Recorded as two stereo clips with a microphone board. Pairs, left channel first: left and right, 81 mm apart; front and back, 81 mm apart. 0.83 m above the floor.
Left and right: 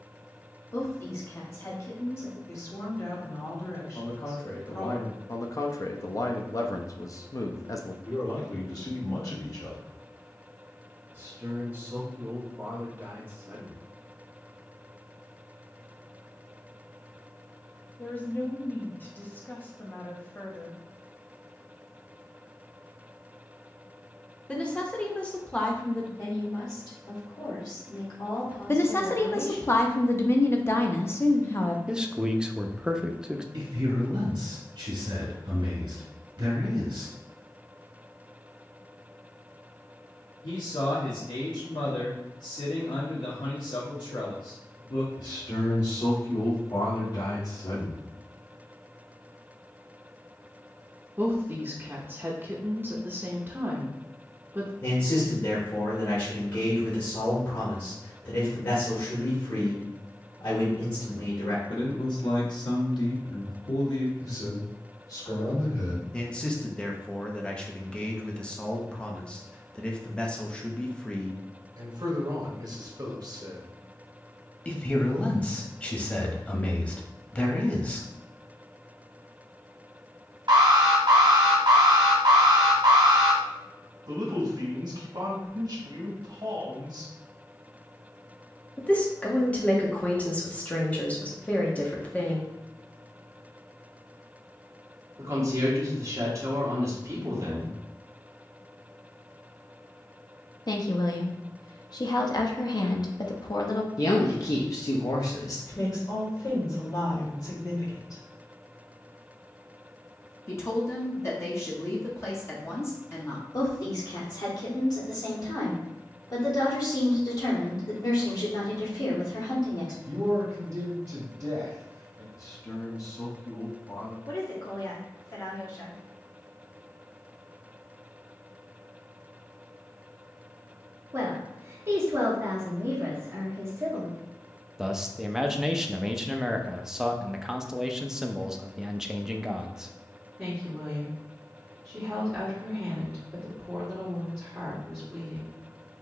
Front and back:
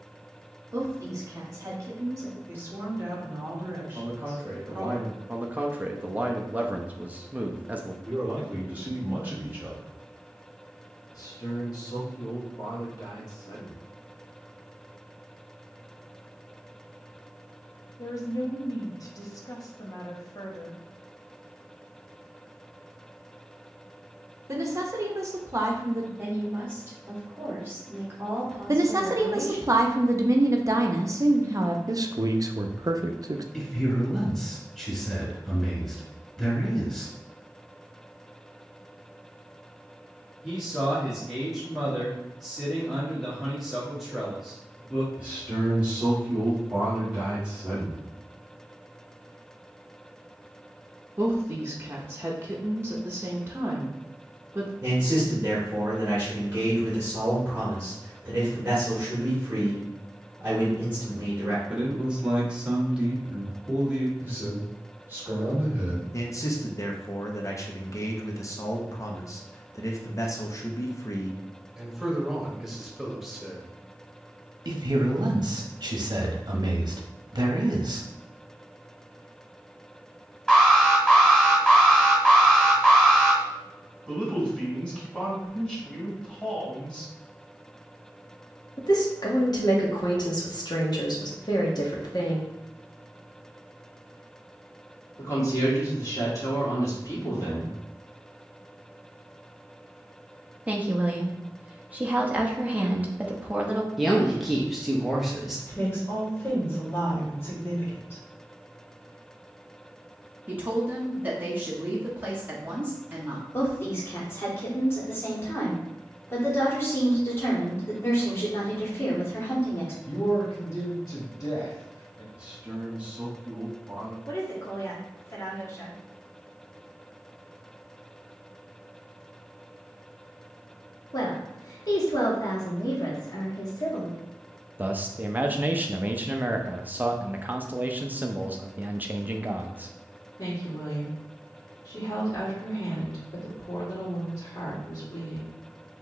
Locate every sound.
0.7 s a woman speaking: 140° left, 1.2 m
2.5 s a woman speaking: 125° left, 1.5 m
3.9 s a man speaking: 120° left, 2.5 m
5.3 s a man speaking: 115° left, 0.7 m
8.0 s a man speaking: 120° left, 1.7 m
11.1 s a man speaking: 25° right, 1.8 m
18.0 s a woman speaking: 30° left, 0.9 m
24.5 s a woman speaking: 160° left, 0.9 m
26.2 s a woman speaking: 120° left, 1.9 m
28.7 s a woman speaking: 140° left, 0.7 m
31.9 s a man speaking: 165° right, 0.5 m
33.5 s a man speaking: 85° right, 2 m
40.4 s a man speaking: 90° left, 1.4 m
45.2 s a man speaking: 110° left, 2.0 m
51.2 s a woman speaking: 135° right, 0.8 m
54.8 s a man speaking: 115° left, 2 m
61.7 s a man speaking: 105° left, 1.4 m
64.2 s a man speaking: 125° left, 1.8 m
66.1 s a man speaking: 20° left, 0.8 m
71.8 s a man speaking: 95° right, 1.3 m
74.7 s a man speaking: 160° left, 1.1 m
80.5 s an alarm: 80° right, 2 m
84.1 s a man speaking: 75° right, 2 m
88.8 s a woman speaking: 20° left, 1.2 m
95.2 s a woman speaking: 45° right, 1.8 m
100.7 s a woman speaking: 110° left, 0.9 m
104.0 s a man speaking: 95° left, 0.6 m
105.7 s a woman speaking: 60° left, 2 m
110.5 s a woman speaking: 125° left, 1.0 m
113.5 s a woman speaking: 60° left, 1.8 m
120.0 s a man speaking: 45° right, 2.0 m
122.3 s a man speaking: 115° left, 1.1 m
124.3 s a woman speaking: 50° left, 1.6 m
131.1 s a woman speaking: 35° right, 1.4 m
134.8 s a man speaking: 160° right, 0.5 m
140.4 s a woman speaking: 15° right, 2 m